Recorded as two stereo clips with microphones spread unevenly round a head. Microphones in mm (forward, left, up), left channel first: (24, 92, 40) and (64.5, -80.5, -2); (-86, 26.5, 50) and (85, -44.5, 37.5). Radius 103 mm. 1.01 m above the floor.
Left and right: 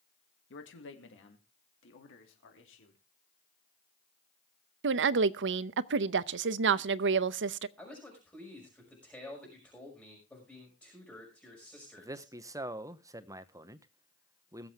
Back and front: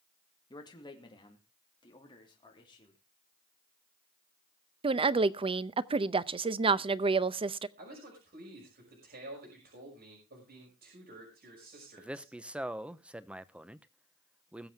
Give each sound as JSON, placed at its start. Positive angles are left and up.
{"t": 0.5, "sound": "a man speaking", "azimuth_deg": 90, "distance_m": 1.9}
{"t": 4.8, "sound": "a woman speaking", "azimuth_deg": -85, "distance_m": 0.6}
{"t": 7.8, "sound": "a man speaking", "azimuth_deg": 20, "distance_m": 6.0}
{"t": 12.0, "sound": "a man speaking", "azimuth_deg": -95, "distance_m": 0.9}